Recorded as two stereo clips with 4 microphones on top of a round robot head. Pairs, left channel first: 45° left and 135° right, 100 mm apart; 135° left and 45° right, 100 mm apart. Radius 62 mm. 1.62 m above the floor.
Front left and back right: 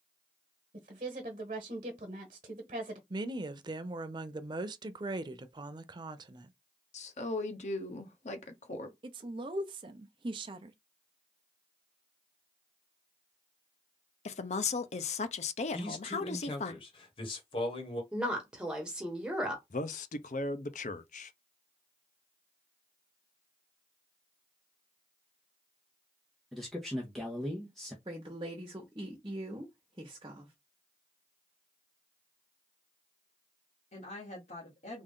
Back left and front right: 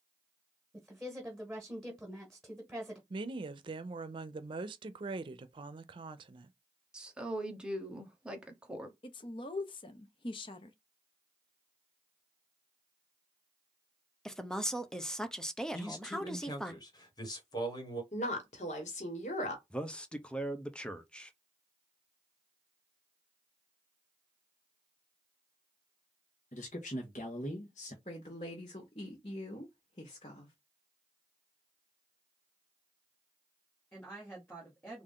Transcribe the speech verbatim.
with the visit of the Russian diplomats to the president. Many of them were among the most degraded upon the continent. So we do, like a corpse. It's loathsome, he shuddered. If the muscle is such a stay-at-home, how does he find this falling wo- Not till I've seen Europe. Thus declared the church. A description of Galilee. Afraid the ladies will eat you, he scoffed. And I had thought of Edward.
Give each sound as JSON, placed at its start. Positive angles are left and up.
{"t": 0.7, "sound": "a woman speaking", "azimuth_deg": -135, "distance_m": 1.1}
{"t": 3.1, "sound": "a woman speaking", "azimuth_deg": -85, "distance_m": 0.6}
{"t": 6.9, "sound": "a woman speaking", "azimuth_deg": 35, "distance_m": 1.0}
{"t": 9.0, "sound": "a woman speaking", "azimuth_deg": 180, "distance_m": 0.6}
{"t": 14.2, "sound": "a woman speaking", "azimuth_deg": 50, "distance_m": 0.6}
{"t": 15.7, "sound": "a man speaking", "azimuth_deg": 85, "distance_m": 1.6}
{"t": 18.1, "sound": "a woman speaking", "azimuth_deg": 140, "distance_m": 1.5}
{"t": 19.7, "sound": "a man speaking", "azimuth_deg": 55, "distance_m": 0.6}
{"t": 26.5, "sound": "a man speaking", "azimuth_deg": 130, "distance_m": 0.9}
{"t": 28.1, "sound": "a woman speaking", "azimuth_deg": 170, "distance_m": 1.1}
{"t": 33.9, "sound": "a woman speaking", "azimuth_deg": 60, "distance_m": 1.5}